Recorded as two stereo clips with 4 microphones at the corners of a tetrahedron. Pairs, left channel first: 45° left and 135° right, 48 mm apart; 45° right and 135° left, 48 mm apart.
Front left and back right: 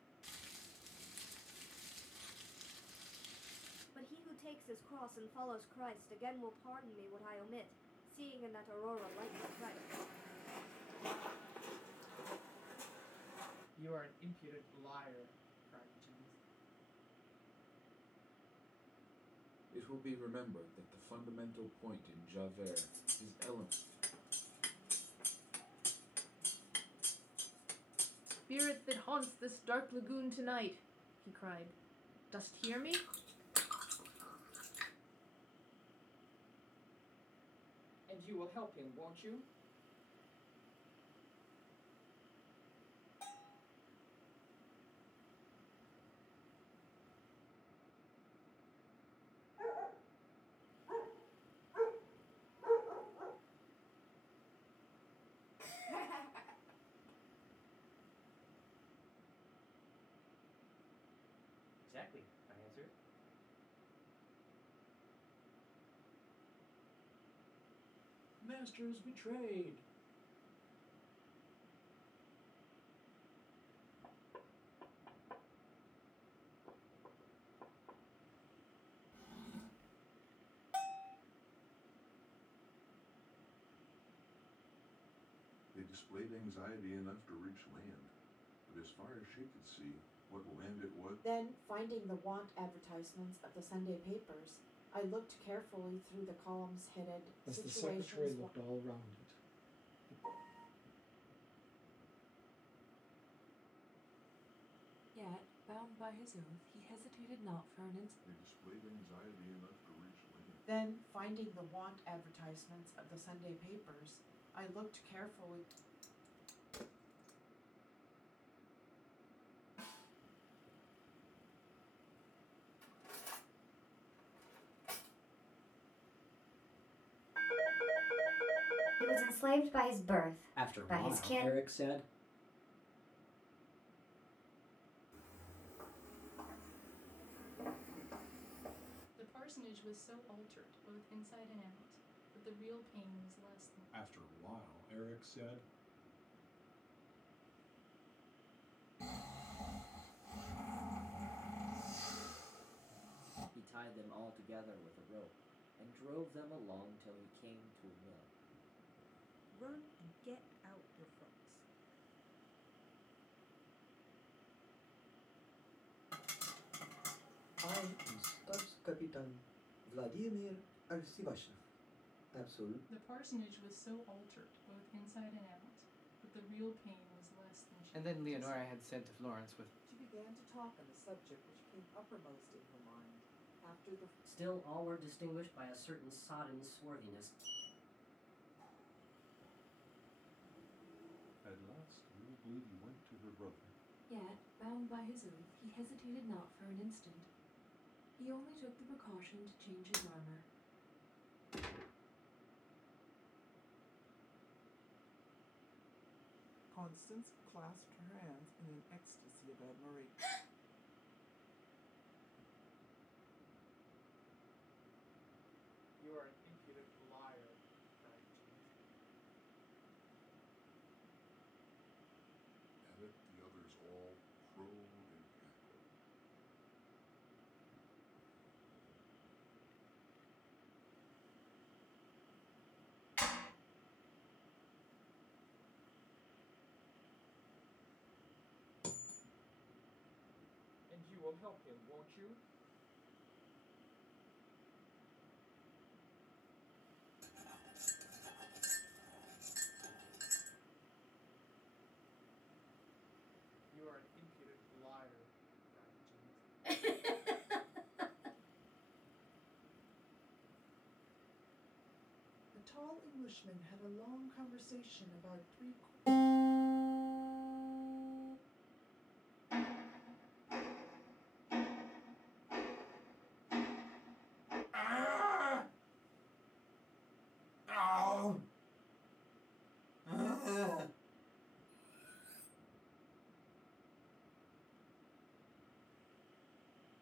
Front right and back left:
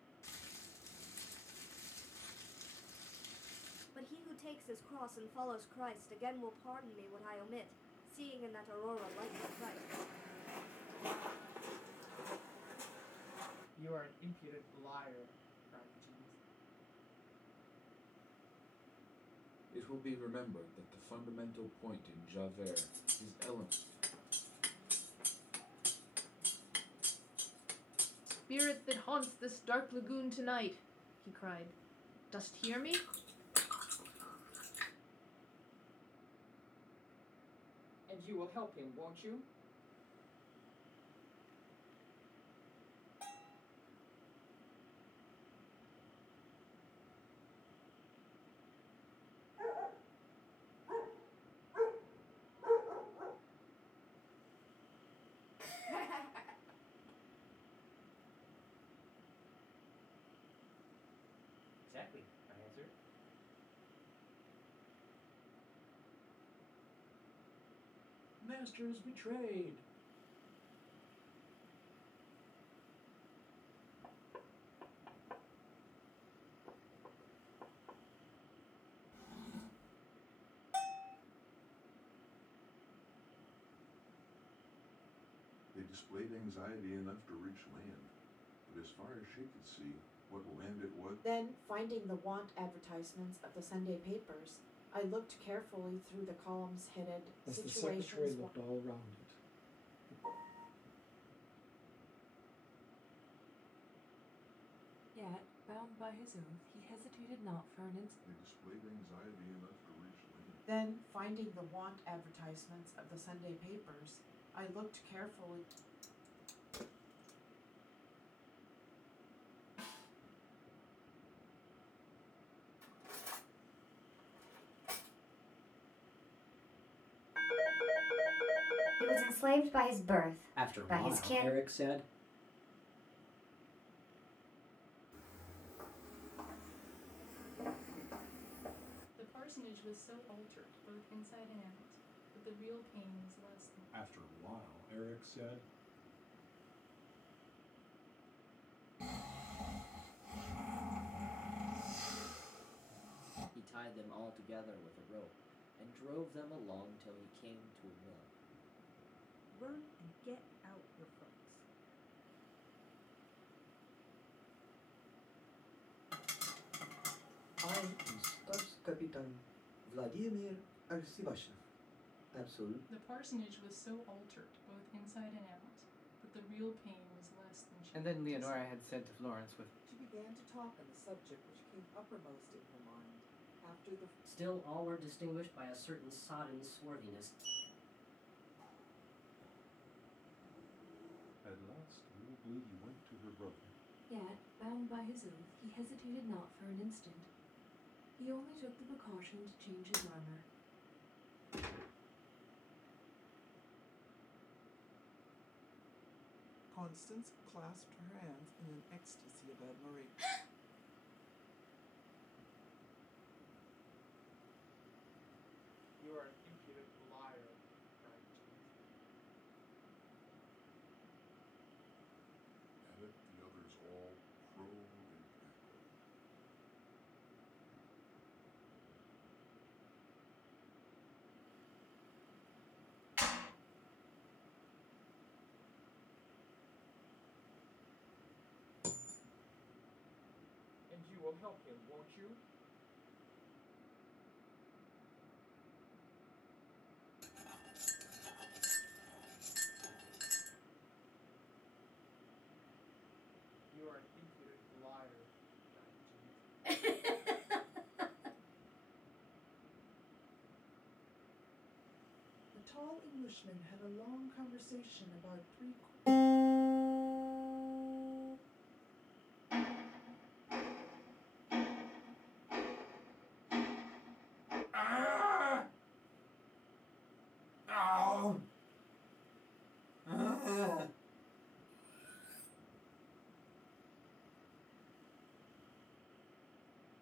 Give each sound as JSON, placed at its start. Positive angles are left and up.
{"t": 0.2, "sound": "crumpling", "azimuth_deg": -50, "distance_m": 0.6}
{"t": 4.0, "sound": "a woman speaking", "azimuth_deg": 25, "distance_m": 0.6}
{"t": 9.0, "sound": "footsteps", "azimuth_deg": -110, "distance_m": 0.9}
{"t": 13.8, "sound": "a man speaking", "azimuth_deg": -40, "distance_m": 1.2}
{"t": 19.7, "sound": "a man speaking", "azimuth_deg": -105, "distance_m": 0.7}
{"t": 22.7, "sound": "scissors", "azimuth_deg": 80, "distance_m": 0.6}
{"t": 28.3, "sound": "a woman speaking", "azimuth_deg": -100, "distance_m": 0.6}
{"t": 32.6, "sound": "chewing", "azimuth_deg": -55, "distance_m": 1.0}
{"t": 38.1, "sound": "a woman speaking", "azimuth_deg": 85, "distance_m": 1.4}
{"t": 43.2, "sound": "a bell", "azimuth_deg": 80, "distance_m": 1.0}
{"t": 49.6, "sound": "a dog barking", "azimuth_deg": 100, "distance_m": 1.9}
{"t": 55.6, "sound": "laughter", "azimuth_deg": 25, "distance_m": 0.8}
{"t": 61.8, "sound": "a man speaking", "azimuth_deg": 110, "distance_m": 1.5}
{"t": 68.4, "sound": "a man speaking", "azimuth_deg": 100, "distance_m": 1.5}
{"t": 74.0, "sound": "knocking", "azimuth_deg": 55, "distance_m": 1.1}
{"t": 79.1, "sound": "a drawer", "azimuth_deg": -5, "distance_m": 0.9}
{"t": 80.7, "sound": "a bell", "azimuth_deg": 160, "distance_m": 0.5}
{"t": 85.7, "sound": "a man speaking", "azimuth_deg": 70, "distance_m": 1.3}
{"t": 91.2, "sound": "a woman speaking", "azimuth_deg": 75, "distance_m": 2.0}
{"t": 97.5, "sound": "a man speaking", "azimuth_deg": -70, "distance_m": 1.0}
{"t": 100.2, "sound": "a piano", "azimuth_deg": 125, "distance_m": 1.1}
{"t": 105.2, "sound": "a woman speaking", "azimuth_deg": 130, "distance_m": 0.8}
{"t": 108.2, "sound": "a man speaking", "azimuth_deg": 85, "distance_m": 1.1}
{"t": 110.7, "sound": "a woman speaking", "azimuth_deg": 105, "distance_m": 1.6}
{"t": 115.7, "sound": "a crack", "azimuth_deg": 110, "distance_m": 2.0}
{"t": 119.8, "sound": "a snare drum", "azimuth_deg": 70, "distance_m": 2.0}
{"t": 122.8, "sound": "cutlery clinking", "azimuth_deg": 100, "distance_m": 1.7}
{"t": 127.3, "sound": "a phone ringing", "azimuth_deg": 55, "distance_m": 1.6}
{"t": 129.0, "sound": "a woman speaking", "azimuth_deg": 95, "distance_m": 1.9}
{"t": 130.6, "sound": "a man speaking", "azimuth_deg": 85, "distance_m": 0.9}
{"t": 135.1, "sound": "footsteps", "azimuth_deg": 70, "distance_m": 1.8}
{"t": 139.2, "sound": "a woman speaking", "azimuth_deg": -35, "distance_m": 1.3}
{"t": 143.9, "sound": "a man speaking", "azimuth_deg": 125, "distance_m": 1.3}
{"t": 149.0, "sound": "snoring", "azimuth_deg": 60, "distance_m": 2.0}
{"t": 153.6, "sound": "a man speaking", "azimuth_deg": -140, "distance_m": 0.5}
{"t": 159.5, "sound": "a woman speaking", "azimuth_deg": -60, "distance_m": 0.5}
{"t": 166.1, "sound": "a pop", "azimuth_deg": 60, "distance_m": 1.7}
{"t": 167.6, "sound": "a man speaking", "azimuth_deg": 65, "distance_m": 1.9}
{"t": 172.9, "sound": "a woman speaking", "azimuth_deg": 50, "distance_m": 1.6}
{"t": 177.9, "sound": "a man speaking", "azimuth_deg": -35, "distance_m": 0.7}
{"t": 179.9, "sound": "a woman speaking", "azimuth_deg": 75, "distance_m": 1.4}
{"t": 184.2, "sound": "a man speaking", "azimuth_deg": 60, "distance_m": 1.7}
{"t": 187.4, "sound": "a sliding door", "azimuth_deg": 65, "distance_m": 1.9}
{"t": 191.4, "sound": "a man speaking", "azimuth_deg": 175, "distance_m": 0.8}
{"t": 194.1, "sound": "a woman speaking", "azimuth_deg": 90, "distance_m": 1.5}
{"t": 199.9, "sound": "breaking glass", "azimuth_deg": -40, "distance_m": 1.0}
{"t": 201.5, "sound": "a gunshot", "azimuth_deg": 125, "distance_m": 0.7}
{"t": 206.7, "sound": "a woman speaking", "azimuth_deg": 35, "distance_m": 0.6}
{"t": 210.2, "sound": "a gasp", "azimuth_deg": 60, "distance_m": 0.8}
{"t": 216.0, "sound": "a man speaking", "azimuth_deg": 15, "distance_m": 0.9}
{"t": 222.8, "sound": "a man speaking", "azimuth_deg": 125, "distance_m": 1.4}
{"t": 233.2, "sound": "a clap", "azimuth_deg": 90, "distance_m": 1.5}
{"t": 238.8, "sound": "a dropped coin", "azimuth_deg": 110, "distance_m": 0.6}
{"t": 240.9, "sound": "a woman speaking", "azimuth_deg": 170, "distance_m": 0.7}
{"t": 247.2, "sound": "cutlery clinking", "azimuth_deg": -140, "distance_m": 0.5}
{"t": 253.7, "sound": "a man speaking", "azimuth_deg": 145, "distance_m": 1.0}
{"t": 256.6, "sound": "a giggle", "azimuth_deg": 105, "distance_m": 2.5}
{"t": 262.5, "sound": "a woman speaking", "azimuth_deg": -35, "distance_m": 1.2}
{"t": 266.1, "sound": "a guitar", "azimuth_deg": 85, "distance_m": 1.4}
{"t": 269.5, "sound": "ticking", "azimuth_deg": 75, "distance_m": 1.1}
{"t": 274.7, "sound": "a shout", "azimuth_deg": 145, "distance_m": 1.0}
{"t": 281.7, "sound": "cutlery clinking", "azimuth_deg": 65, "distance_m": 2.0}